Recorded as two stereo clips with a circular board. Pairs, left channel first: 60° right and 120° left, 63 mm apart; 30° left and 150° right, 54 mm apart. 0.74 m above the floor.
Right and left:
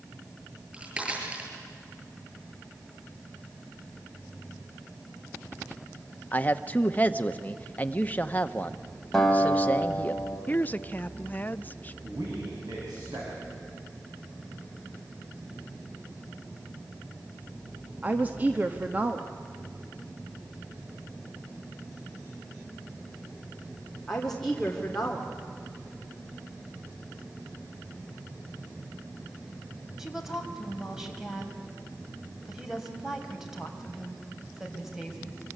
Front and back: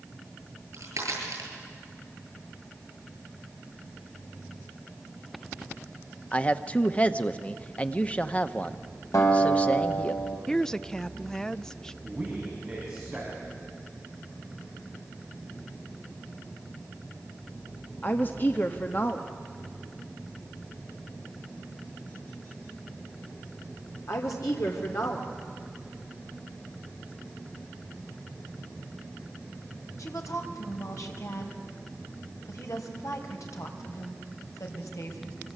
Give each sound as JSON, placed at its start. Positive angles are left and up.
{"t": 0.4, "sound": "a crack", "azimuth_deg": -170, "distance_m": 9.5}
{"t": 6.3, "sound": "a man speaking", "azimuth_deg": -15, "distance_m": 1.0}
{"t": 9.1, "sound": "a guitar", "azimuth_deg": 25, "distance_m": 3.5}
{"t": 10.5, "sound": "a woman speaking", "azimuth_deg": -40, "distance_m": 0.6}
{"t": 12.0, "sound": "a man speaking", "azimuth_deg": 135, "distance_m": 5.5}
{"t": 18.0, "sound": "a woman speaking", "azimuth_deg": 65, "distance_m": 1.1}
{"t": 24.1, "sound": "a woman speaking", "azimuth_deg": 25, "distance_m": 2.0}
{"t": 30.0, "sound": "a woman speaking", "azimuth_deg": 40, "distance_m": 3.5}